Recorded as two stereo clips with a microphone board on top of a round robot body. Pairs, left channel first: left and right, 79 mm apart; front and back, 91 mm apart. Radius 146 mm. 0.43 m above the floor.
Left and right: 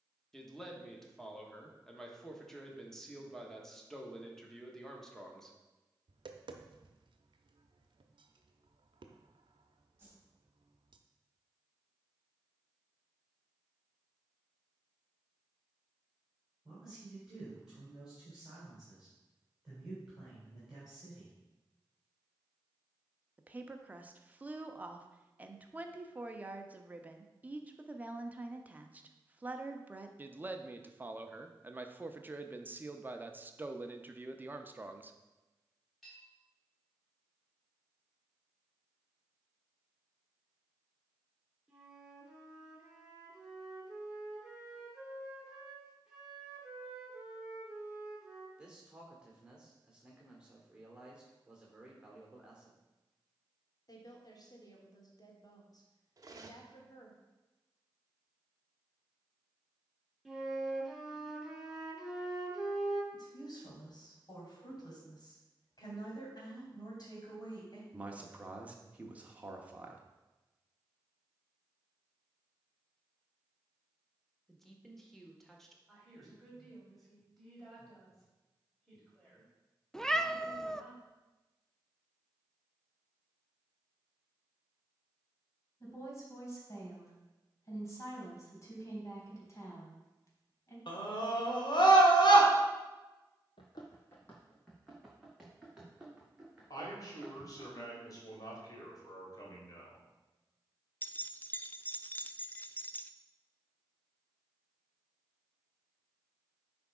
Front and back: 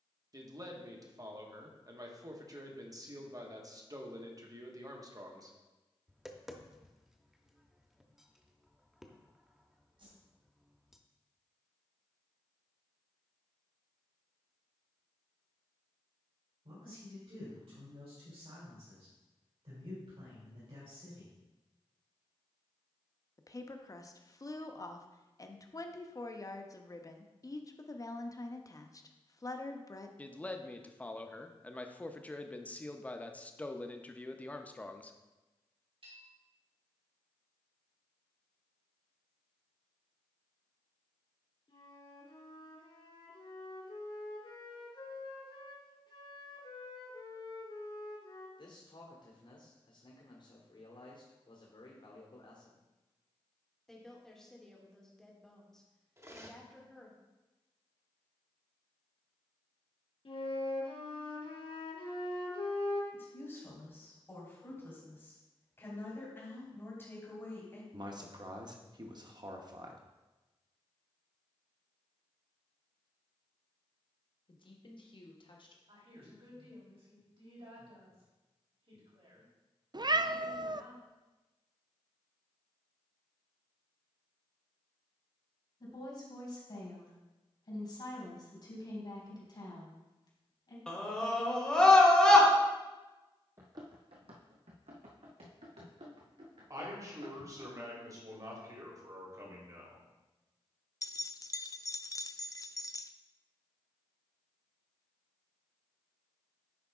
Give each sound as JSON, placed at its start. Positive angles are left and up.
{"t": 0.3, "sound": "a man speaking", "azimuth_deg": 170, "distance_m": 1.5}
{"t": 6.1, "sound": "tapping", "azimuth_deg": -95, "distance_m": 0.7}
{"t": 10.0, "sound": "a whoosh", "azimuth_deg": -160, "distance_m": 2.5}
{"t": 16.6, "sound": "a man speaking", "azimuth_deg": -175, "distance_m": 3.5}
{"t": 23.4, "sound": "a woman speaking", "azimuth_deg": -30, "distance_m": 1.0}
{"t": 30.2, "sound": "a man speaking", "azimuth_deg": -55, "distance_m": 0.8}
{"t": 36.0, "sound": "a bell", "azimuth_deg": 180, "distance_m": 4.0}
{"t": 41.7, "sound": "a flute", "azimuth_deg": -10, "distance_m": 2.0}
{"t": 48.6, "sound": "a man speaking", "azimuth_deg": -15, "distance_m": 1.8}
{"t": 53.9, "sound": "a woman speaking", "azimuth_deg": 85, "distance_m": 2.0}
{"t": 56.2, "sound": "cutlery clinking", "azimuth_deg": -125, "distance_m": 1.0}
{"t": 60.2, "sound": "a flute", "azimuth_deg": -5, "distance_m": 1.3}
{"t": 63.1, "sound": "a woman speaking", "azimuth_deg": 60, "distance_m": 2.5}
{"t": 67.9, "sound": "a man speaking", "azimuth_deg": -160, "distance_m": 1.1}
{"t": 74.5, "sound": "a woman speaking", "azimuth_deg": 5, "distance_m": 1.7}
{"t": 75.9, "sound": "a woman speaking", "azimuth_deg": 180, "distance_m": 3.5}
{"t": 79.9, "sound": "a cat meowing", "azimuth_deg": 170, "distance_m": 0.5}
{"t": 85.8, "sound": "a woman speaking", "azimuth_deg": 40, "distance_m": 4.0}
{"t": 90.9, "sound": "a scream", "azimuth_deg": 80, "distance_m": 1.8}
{"t": 93.6, "sound": "running footsteps", "azimuth_deg": 120, "distance_m": 0.7}
{"t": 96.7, "sound": "a man speaking", "azimuth_deg": 130, "distance_m": 2.5}
{"t": 101.0, "sound": "keys jangling", "azimuth_deg": 30, "distance_m": 0.6}